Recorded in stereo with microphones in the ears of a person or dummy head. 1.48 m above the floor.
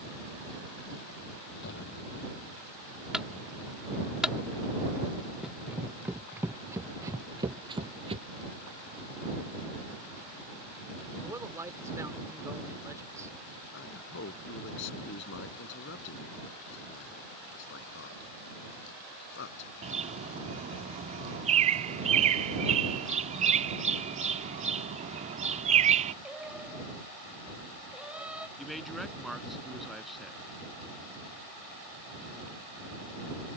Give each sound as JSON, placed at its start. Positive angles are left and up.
{"t": 1.5, "sound": "a whoosh", "side_deg": 65}
{"t": 3.1, "sound": "a clunk", "side_deg": -5}
{"t": 5.4, "sound": "running footsteps", "side_deg": -5}
{"t": 11.2, "sound": "a man speaking", "side_deg": -15}
{"t": 13.7, "sound": "a man speaking", "side_deg": 65}
{"t": 19.8, "sound": "a bird", "side_deg": -35}
{"t": 26.2, "sound": "singing", "side_deg": -10}
{"t": 28.6, "sound": "a man speaking", "side_deg": 0}